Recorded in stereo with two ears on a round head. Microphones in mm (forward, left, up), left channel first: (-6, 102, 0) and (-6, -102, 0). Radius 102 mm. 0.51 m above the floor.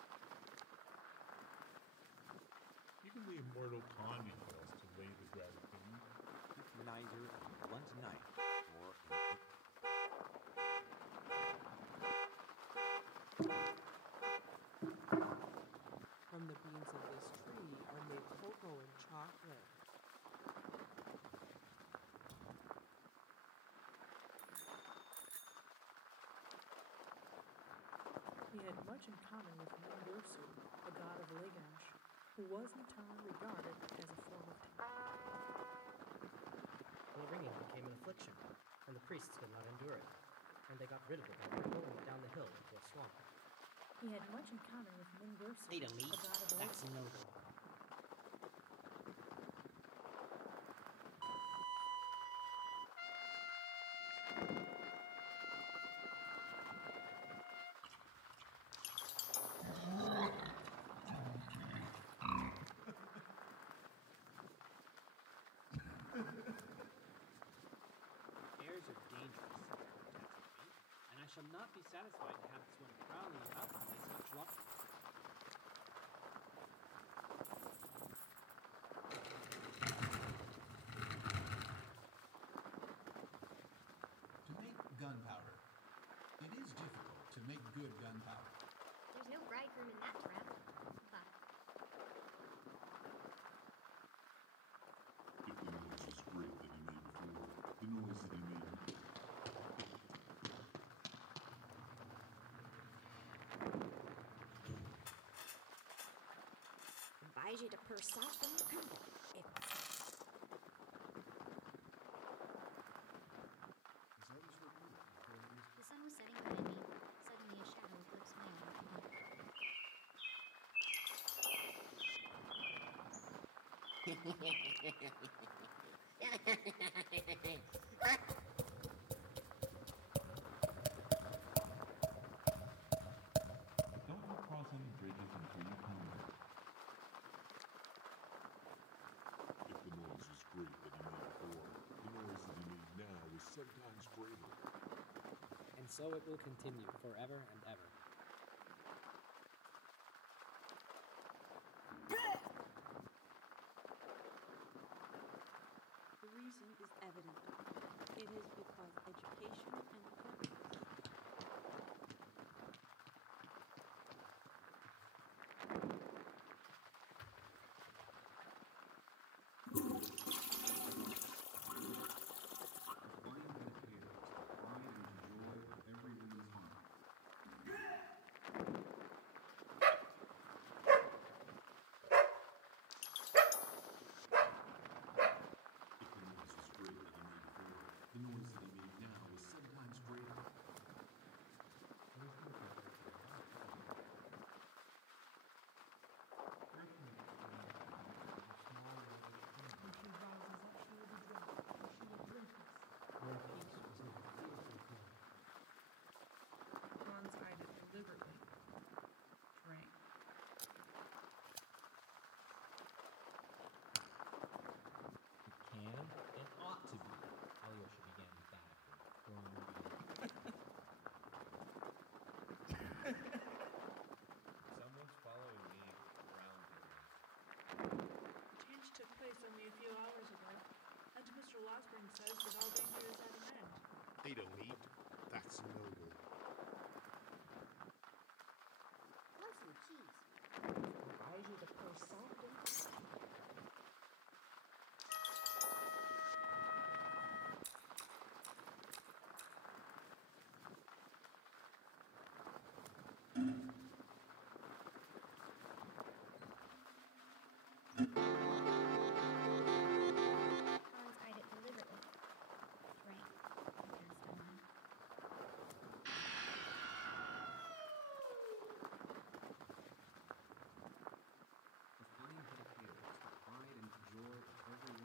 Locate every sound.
3.0 s a man speaking: 40° left (ahead or behind), 1.5 m; by 6.1 s 30° left (ahead or behind), 3 m
6.6 s a man speaking: 15° left (ahead or behind), 0.7 m
8.4 s an alarm: 15° right (ahead or behind), 0.7 m
13.4 s knocking: 20° left (ahead or behind), 5 m
16.3 s a woman speaking: 20° left (ahead or behind), 1.1 m
22.3 s a cupboard door: 20° right (ahead or behind), 7.5 m
24.4 s a bicycle bell: 55° right (ahead or behind), 5.5 m
28.5 s a woman speaking: 10° right (ahead or behind), 1.3 m
34.8 s a trumpet: 15° right (ahead or behind), 0.7 m
37.1 s a man speaking: 45° right (ahead or behind), 1.8 m
44.0 s a woman speaking: 10° left (ahead or behind), 1.8 m
45.7 s a man speaking: 30° right (ahead or behind), 1.5 m
51.2 s a violin: 20° right (ahead or behind), 0.7 m
53.0 s a trumpet: 45° left (ahead or behind), 1.0 m
57.8 s chewing: 75° right (ahead or behind), 3.5 m
62.6 s laughter: 40° left (ahead or behind), 3 m
68.6 s a man speaking: 5° right (ahead or behind), 1.3 m
73.5 s keys jangling: 15° right (ahead or behind), 3 m
79.1 s crumpling: 50° left (ahead or behind), 5 m
84.5 s a man speaking: 25° right (ahead or behind), 3.5 m
89.1 s a woman speaking: 60° right (ahead or behind), 2 m
95.5 s a man speaking: 60° right (ahead or behind), 4.5 m
98.9 s running footsteps: 5° right (ahead or behind), 7 m; by 101.4 s 15° right (ahead or behind), 5.5 m
101.5 s a sliding door: 5° left (ahead or behind), 7 m
105.0 s cutlery clinking: 70° left (ahead or behind), 2.5 m
107.2 s a woman speaking: 40° right (ahead or behind), 1.1 m
109.6 s a dropped coin: centre (ahead or behind), 0.5 m
114.2 s a man speaking: 55° left (ahead or behind), 3 m
115.8 s a woman speaking: 55° right (ahead or behind), 1.2 m
119.1 s a bird: centre (ahead or behind), 5 m
124.1 s laughter: 15° right (ahead or behind), 1.2 m
127.2 s tapping: 25° right (ahead or behind), 3 m
133.9 s a man speaking: 30° right (ahead or behind), 3 m
139.7 s a man speaking: 30° left (ahead or behind), 1.2 m
145.8 s a man speaking: 25° left (ahead or behind), 0.7 m
151.9 s a shout: 15° left (ahead or behind), 0.9 m
156.2 s a woman speaking: 5° left (ahead or behind), 1.2 m
160.4 s running footsteps: 40° right (ahead or behind), 0.6 m; by 168.2 s 35° right (ahead or behind), 7.5 m
167.2 s a squeak: 55° left (ahead or behind), 4 m
169.7 s a toilet flushing: 80° left, 2.5 m
173.1 s a man speaking: 65° right (ahead or behind), 3.5 m
177.4 s a shout: 50° right (ahead or behind), 8 m
179.8 s a dog barking: 45° right (ahead or behind), 0.9 m
186.0 s a man speaking: 65° right (ahead or behind), 4.5 m
192.1 s a man speaking: 30° left (ahead or behind), 3.5 m
196.7 s a man speaking: 70° right (ahead or behind), 3.5 m
199.8 s a woman speaking: 60° right (ahead or behind), 2.5 m
203.2 s a man speaking: 40° left (ahead or behind), 5.5 m
207.0 s a woman speaking: 50° right (ahead or behind), 1.8 m
210.6 s tape being pulled: 25° right (ahead or behind), 0.8 m
215.5 s a man speaking: 30° left (ahead or behind), 2.5 m
220.0 s laughter: 5° right (ahead or behind), 3 m
224.7 s a man speaking: 35° right (ahead or behind), 2.5 m
228.5 s a woman speaking: 45° right (ahead or behind), 2.0 m
234.2 s a man speaking: 40° left (ahead or behind), 1.0 m
239.4 s a woman speaking: 20° right (ahead or behind), 1.2 m
241.0 s a woman speaking: 20° right (ahead or behind), 2.5 m
242.7 s breaking glass: 50° left (ahead or behind), 1.3 m
245.1 s a flute: 50° left (ahead or behind), 0.9 m
247.6 s scissors: 55° right (ahead or behind), 8 m
253.3 s hammering: 40° right (ahead or behind), 1.8 m
258.2 s a piano: 55° right (ahead or behind), 0.7 m
260.9 s a woman speaking: 35° left (ahead or behind), 2.5 m
266.1 s a scream: 55° right (ahead or behind), 7.5 m
272.0 s a man speaking: 10° right (ahead or behind), 5.5 m